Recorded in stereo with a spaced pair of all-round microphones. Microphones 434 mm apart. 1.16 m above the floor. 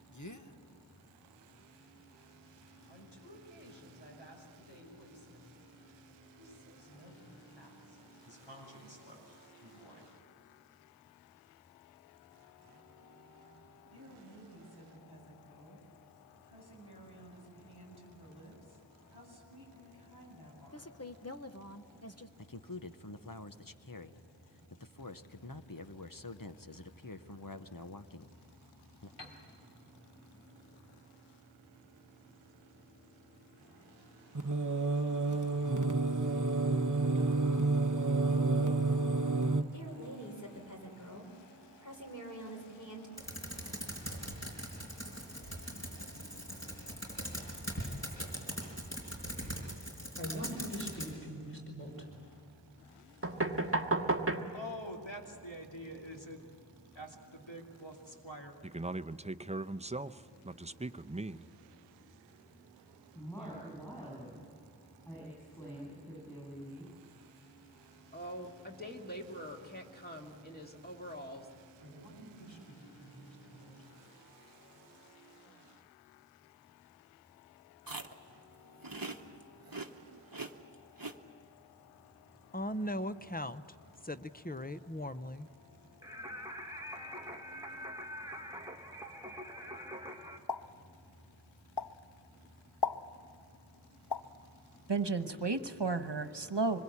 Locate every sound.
0.1 s a man speaking: 40° left (ahead or behind), 1.2 m
2.9 s a woman speaking: 85° left, 6 m
8.2 s a man speaking: 85° left, 7.5 m
13.9 s a woman speaking: 60° left (ahead or behind), 7.5 m
20.7 s a woman speaking: 35° left (ahead or behind), 1.1 m
22.4 s a man speaking: 50° left (ahead or behind), 0.9 m
29.2 s a piano: 70° left (ahead or behind), 3.5 m
34.4 s singing: 45° right (ahead or behind), 0.9 m
39.7 s a woman speaking: 40° left (ahead or behind), 5.5 m
43.2 s typing on a keyboard: 35° left (ahead or behind), 4.5 m
50.2 s a man speaking: 30° left (ahead or behind), 5 m
53.2 s knocking: 30° right (ahead or behind), 1.5 m
54.5 s a woman speaking: 85° left, 2.5 m
58.6 s a man speaking: 15° right (ahead or behind), 0.5 m
63.1 s a woman speaking: 10° left (ahead or behind), 8.5 m
68.1 s a woman speaking: 20° left (ahead or behind), 2 m
71.8 s a man speaking: 55° left (ahead or behind), 9.5 m
77.9 s chewing: 50° right (ahead or behind), 1.1 m
82.5 s a woman speaking: 20° left (ahead or behind), 0.6 m
86.0 s singing: 10° right (ahead or behind), 1.6 m
90.5 s a pop: 65° left (ahead or behind), 0.7 m
94.9 s a woman speaking: 70° right (ahead or behind), 1.1 m